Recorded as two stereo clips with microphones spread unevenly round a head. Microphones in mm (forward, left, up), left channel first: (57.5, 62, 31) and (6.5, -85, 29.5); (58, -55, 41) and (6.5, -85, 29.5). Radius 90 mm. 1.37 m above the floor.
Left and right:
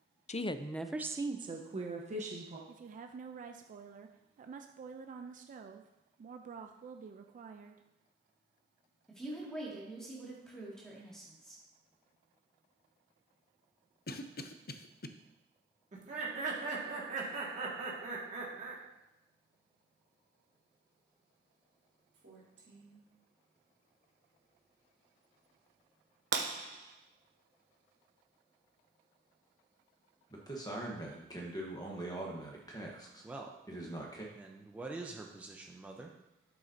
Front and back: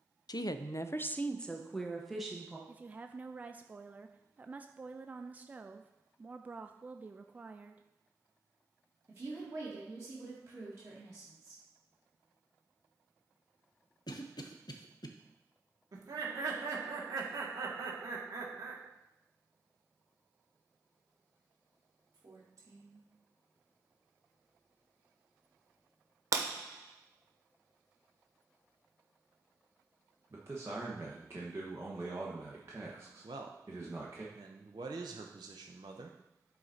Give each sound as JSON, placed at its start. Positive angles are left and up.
{"t": 0.3, "sound": "a woman speaking", "azimuth_deg": 25, "distance_m": 0.5}
{"t": 2.7, "sound": "a woman speaking", "azimuth_deg": -105, "distance_m": 0.5}
{"t": 9.1, "sound": "a woman speaking", "azimuth_deg": 160, "distance_m": 2.5}
{"t": 14.1, "sound": "a cough", "azimuth_deg": 50, "distance_m": 0.7}
{"t": 15.9, "sound": "laughter", "azimuth_deg": -160, "distance_m": 2.0}
{"t": 22.1, "sound": "a woman speaking", "azimuth_deg": -130, "distance_m": 3.5}
{"t": 26.3, "sound": "breaking glass", "azimuth_deg": -120, "distance_m": 1.8}
{"t": 30.3, "sound": "a man speaking", "azimuth_deg": 140, "distance_m": 1.2}
{"t": 33.2, "sound": "a man speaking", "azimuth_deg": 170, "distance_m": 0.6}